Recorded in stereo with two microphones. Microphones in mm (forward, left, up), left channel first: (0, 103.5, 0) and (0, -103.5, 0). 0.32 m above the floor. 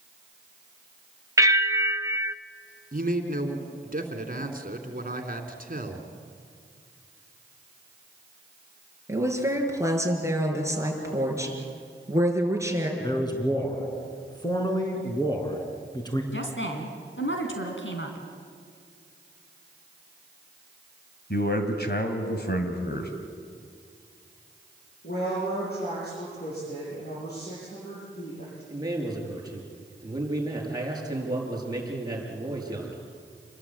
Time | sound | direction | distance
1.4 | a bell | 15° right (ahead or behind) | 0.5 m
2.9 | a man speaking | 45° right (ahead or behind) | 3 m
9.1 | a woman speaking | 15° right (ahead or behind) | 4.5 m
13.0 | a man speaking | 20° left (ahead or behind) | 4.5 m
16.3 | a woman speaking | 70° left (ahead or behind) | 3 m
21.3 | a man speaking | 55° left (ahead or behind) | 2 m
25.0 | a woman speaking | 55° left (ahead or behind) | 9.5 m
28.7 | a man speaking | 20° right (ahead or behind) | 5.5 m